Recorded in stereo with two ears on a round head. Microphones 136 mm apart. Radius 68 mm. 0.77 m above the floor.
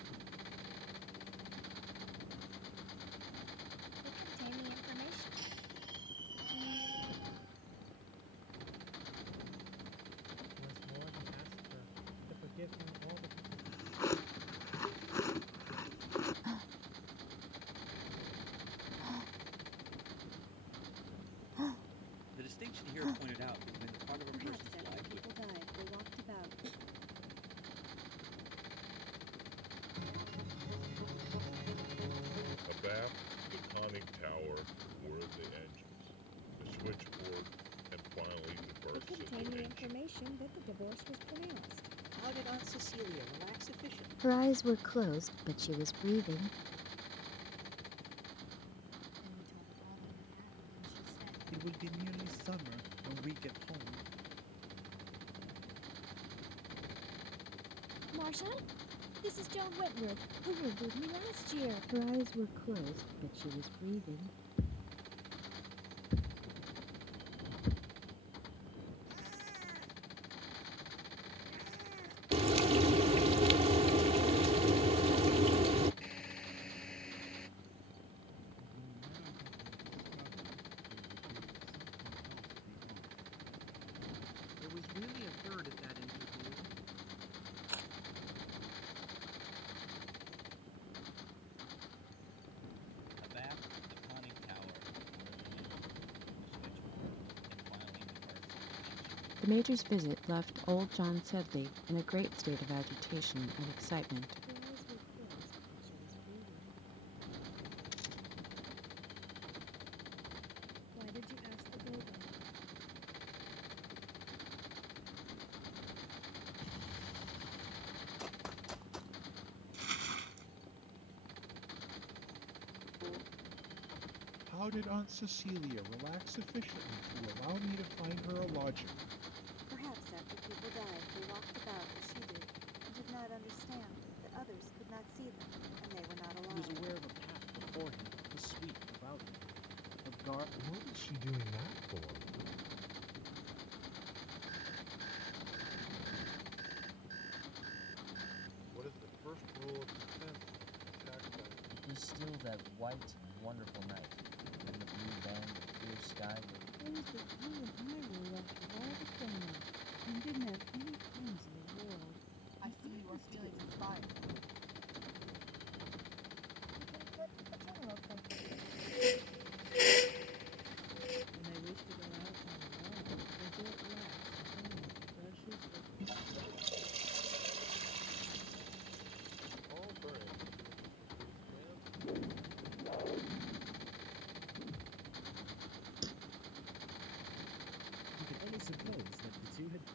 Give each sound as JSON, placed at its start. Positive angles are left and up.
{"t": 4.0, "sound": "a woman speaking", "side_deg": -80}
{"t": 5.4, "sound": "a squeak", "side_deg": -30}
{"t": 10.6, "sound": "a man speaking", "side_deg": -75}
{"t": 13.5, "sound": "a drawer", "side_deg": 20}
{"t": 16.4, "sound": "a gasp", "side_deg": -20}
{"t": 22.4, "sound": "a man speaking", "side_deg": -60}
{"t": 24.3, "sound": "a woman speaking", "side_deg": -55}
{"t": 26.6, "sound": "a snare drum", "side_deg": -35}
{"t": 30.0, "sound": "a guitar", "side_deg": -55}
{"t": 32.7, "sound": "a man speaking", "side_deg": -65}
{"t": 38.9, "sound": "a woman speaking", "side_deg": -55}
{"t": 42.1, "sound": "a man speaking", "side_deg": -45}
{"t": 44.2, "sound": "a woman speaking", "side_deg": 25}
{"t": 49.2, "sound": "a woman speaking", "side_deg": -50}
{"t": 51.5, "sound": "a man speaking", "side_deg": -60}
{"t": 58.1, "sound": "a woman speaking", "side_deg": -40}
{"t": 61.9, "sound": "a woman speaking", "side_deg": -40}
{"t": 64.6, "sound": "a thud", "side_deg": 55}
{"t": 69.1, "sound": "a cat meowing", "side_deg": -45}
{"t": 72.3, "sound": "frying", "side_deg": -40}
{"t": 76.0, "sound": "a drill", "side_deg": 5}
{"t": 78.6, "sound": "a man speaking", "side_deg": -60}
{"t": 84.6, "sound": "a woman speaking", "side_deg": -5}
{"t": 87.7, "sound": "a camera shutter", "side_deg": -15}
{"t": 93.2, "sound": "a man speaking", "side_deg": -45}
{"t": 99.4, "sound": "a woman speaking", "side_deg": -25}
{"t": 104.5, "sound": "a woman speaking", "side_deg": -70}
{"t": 107.9, "sound": "a camera shutter", "side_deg": 30}
{"t": 111.0, "sound": "a woman speaking", "side_deg": -45}
{"t": 116.6, "sound": "an explosion", "side_deg": 40}
{"t": 118.2, "sound": "running footsteps", "side_deg": -5}
{"t": 119.7, "sound": "crumpling", "side_deg": -80}
{"t": 123.0, "sound": "a piano", "side_deg": -35}
{"t": 124.5, "sound": "a man speaking", "side_deg": -45}
{"t": 129.7, "sound": "a woman speaking", "side_deg": -20}
{"t": 136.5, "sound": "a man speaking", "side_deg": 30}
{"t": 140.6, "sound": "a man speaking", "side_deg": 5}
{"t": 144.5, "sound": "an alarm clock", "side_deg": -50}
{"t": 148.7, "sound": "a man speaking", "side_deg": 0}
{"t": 151.7, "sound": "a man speaking", "side_deg": -30}
{"t": 156.7, "sound": "a woman speaking", "side_deg": 15}
{"t": 162.6, "sound": "a woman speaking", "side_deg": -35}
{"t": 166.8, "sound": "a woman speaking", "side_deg": -20}
{"t": 168.3, "sound": "a squeak", "side_deg": 55}
{"t": 171.3, "sound": "a woman speaking", "side_deg": -5}
{"t": 176.0, "sound": "a toilet flushing", "side_deg": -40}
{"t": 179.7, "sound": "a man speaking", "side_deg": -40}
{"t": 181.9, "sound": "a whoosh", "side_deg": 40}
{"t": 186.0, "sound": "a whoosh", "side_deg": -25}
{"t": 188.2, "sound": "a man speaking", "side_deg": -85}